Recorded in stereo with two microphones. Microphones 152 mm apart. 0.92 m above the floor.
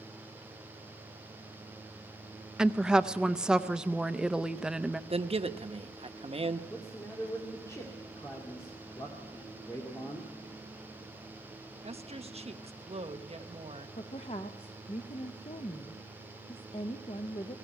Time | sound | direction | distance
2.6 | a woman speaking | 5° right (ahead or behind) | 0.6 m
5.1 | a man speaking | 40° right (ahead or behind) | 0.8 m
6.7 | a man speaking | 20° left (ahead or behind) | 2.5 m
11.8 | a woman speaking | 40° right (ahead or behind) | 1.2 m
14.0 | a woman speaking | 40° left (ahead or behind) | 0.7 m